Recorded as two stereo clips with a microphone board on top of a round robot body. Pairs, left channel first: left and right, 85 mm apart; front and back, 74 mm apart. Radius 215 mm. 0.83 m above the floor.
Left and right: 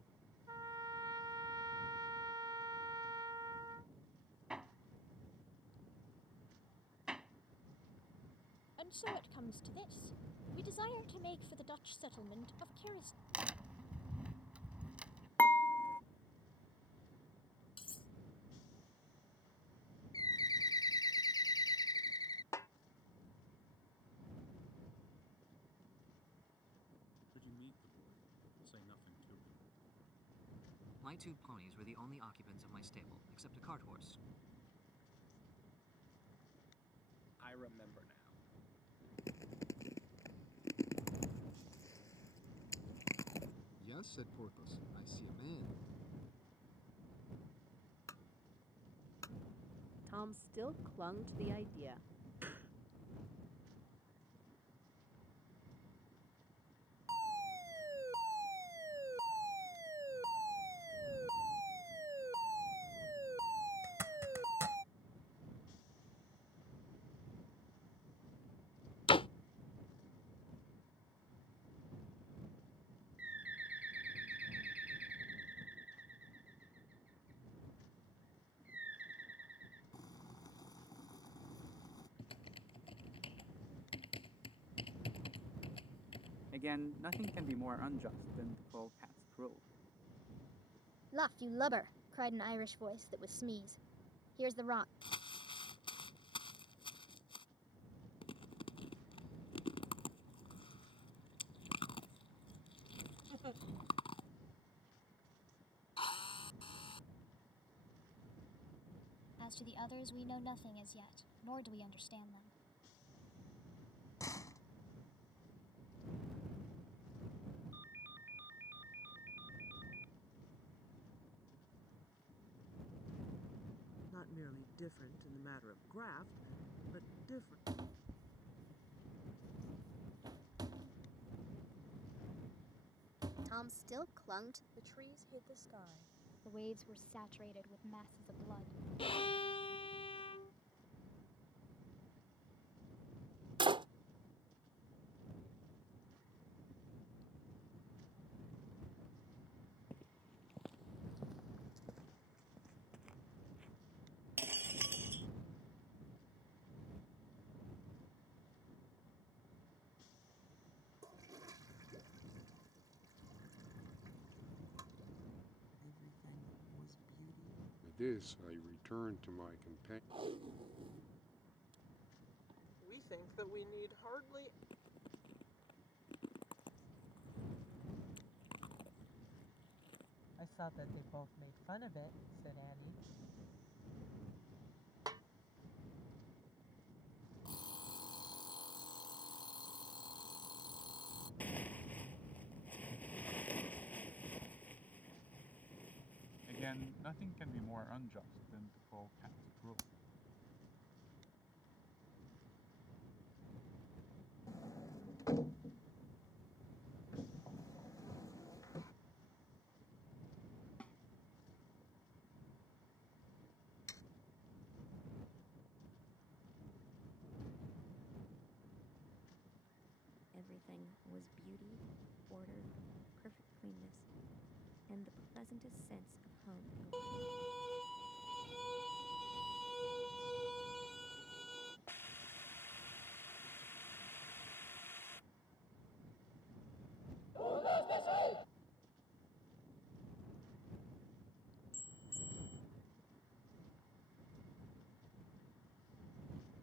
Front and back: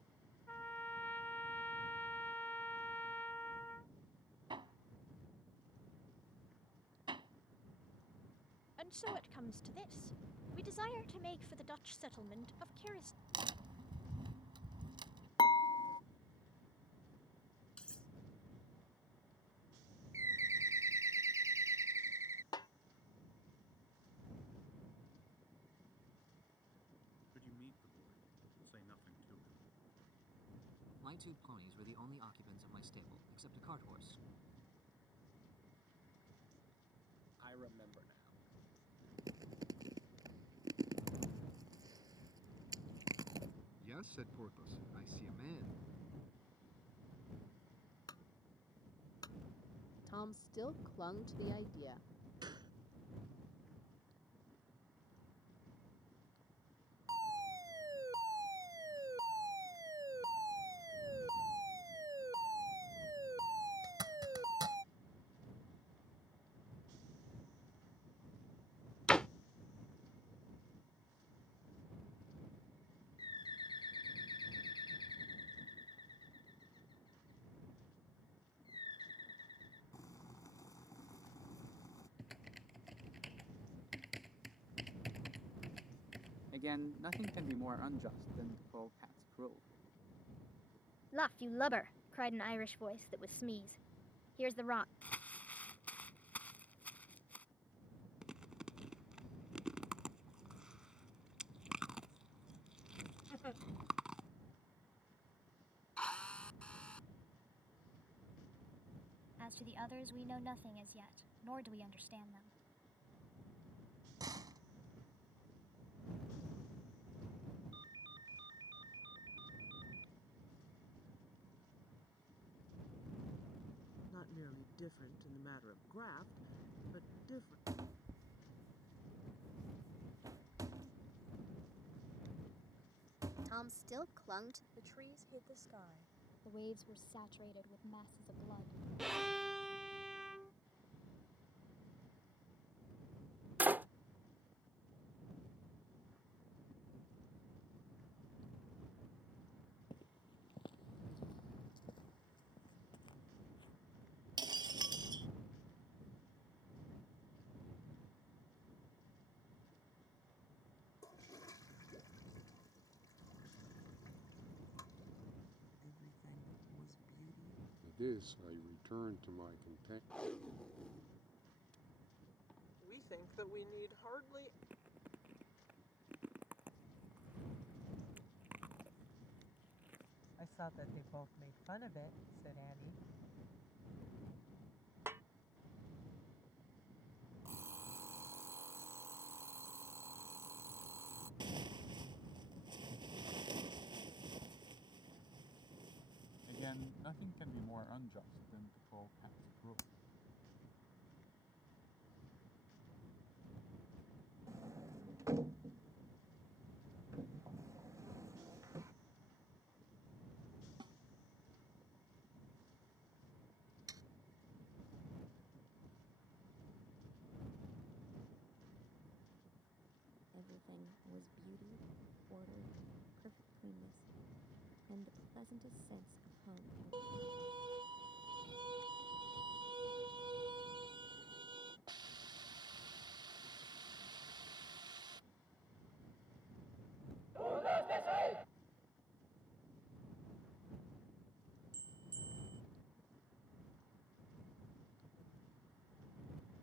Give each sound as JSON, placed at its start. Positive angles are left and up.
{"t": 0.5, "sound": "a trumpet", "azimuth_deg": -60}
{"t": 4.5, "sound": "hammering", "azimuth_deg": -170}
{"t": 8.8, "sound": "a woman speaking", "azimuth_deg": 80}
{"t": 12.1, "sound": "a crack", "azimuth_deg": -170}
{"t": 15.4, "sound": "dishes clattering", "azimuth_deg": 20}
{"t": 17.8, "sound": "cutlery clinking", "azimuth_deg": 80}
{"t": 20.1, "sound": "a bird", "azimuth_deg": 130}
{"t": 22.5, "sound": "a snare drum", "azimuth_deg": 35}
{"t": 27.3, "sound": "a man speaking", "azimuth_deg": 65}
{"t": 31.0, "sound": "a man speaking", "azimuth_deg": -175}
{"t": 37.4, "sound": "a man speaking", "azimuth_deg": 160}
{"t": 39.2, "sound": "chewing", "azimuth_deg": 145}
{"t": 43.8, "sound": "a man speaking", "azimuth_deg": 105}
{"t": 48.1, "sound": "a clunk", "azimuth_deg": 35}
{"t": 50.1, "sound": "a woman speaking", "azimuth_deg": -25}
{"t": 52.4, "sound": "a gunshot", "azimuth_deg": -160}
{"t": 57.1, "sound": "a fire alarm", "azimuth_deg": -140}
{"t": 63.8, "sound": "a zipper", "azimuth_deg": -150}
{"t": 69.1, "sound": "a door slam", "azimuth_deg": 80}
{"t": 73.2, "sound": "a bird", "azimuth_deg": -15}
{"t": 79.9, "sound": "boiling", "azimuth_deg": 45}
{"t": 82.2, "sound": "typing on a keyboard", "azimuth_deg": 90}
{"t": 86.5, "sound": "a man speaking", "azimuth_deg": -150}
{"t": 91.1, "sound": "a woman speaking", "azimuth_deg": -70}
{"t": 95.0, "sound": "crumpling", "azimuth_deg": 70}
{"t": 98.2, "sound": "chewing", "azimuth_deg": 100}
{"t": 103.3, "sound": "a giggle", "azimuth_deg": -70}
{"t": 106.0, "sound": "a drill", "azimuth_deg": 75}
{"t": 109.4, "sound": "a woman speaking", "azimuth_deg": 110}
{"t": 114.2, "sound": "a door slam", "azimuth_deg": 140}
{"t": 117.7, "sound": "a ringtone", "azimuth_deg": -155}
{"t": 124.1, "sound": "a woman speaking", "azimuth_deg": 35}
{"t": 127.7, "sound": "a cupboard door", "azimuth_deg": -135}
{"t": 133.4, "sound": "a woman speaking", "azimuth_deg": -140}
{"t": 134.8, "sound": "a woman speaking", "azimuth_deg": -135}
{"t": 136.4, "sound": "a woman speaking", "azimuth_deg": 10}
{"t": 139.0, "sound": "a violin", "azimuth_deg": 95}
{"t": 143.6, "sound": "a door slam", "azimuth_deg": -110}
{"t": 149.9, "sound": "footsteps", "azimuth_deg": 25}
{"t": 154.4, "sound": "breaking glass", "azimuth_deg": -155}
{"t": 161.0, "sound": "a toilet flushing", "azimuth_deg": -40}
{"t": 165.8, "sound": "a woman speaking", "azimuth_deg": 45}
{"t": 167.8, "sound": "a man speaking", "azimuth_deg": 180}
{"t": 170.1, "sound": "tape being pulled", "azimuth_deg": -75}
{"t": 172.8, "sound": "a woman speaking", "azimuth_deg": 45}
{"t": 174.6, "sound": "chewing", "azimuth_deg": 110}
{"t": 180.4, "sound": "a woman speaking", "azimuth_deg": 50}
{"t": 185.1, "sound": "a snare drum", "azimuth_deg": -125}
{"t": 187.4, "sound": "an alarm clock", "azimuth_deg": 125}
{"t": 191.4, "sound": "tearing paper", "azimuth_deg": 160}
{"t": 196.5, "sound": "a man speaking", "azimuth_deg": 10}
{"t": 199.8, "sound": "hammering", "azimuth_deg": -45}
{"t": 204.5, "sound": "a sliding door", "azimuth_deg": 135}
{"t": 210.8, "sound": "a snare drum", "azimuth_deg": 165}
{"t": 213.9, "sound": "sawing", "azimuth_deg": 140}
{"t": 220.3, "sound": "a woman speaking", "azimuth_deg": 175}
{"t": 226.9, "sound": "a violin", "azimuth_deg": 180}
{"t": 231.9, "sound": "a hiss", "azimuth_deg": 155}
{"t": 237.3, "sound": "a shout", "azimuth_deg": 110}
{"t": 241.7, "sound": "a bell", "azimuth_deg": 145}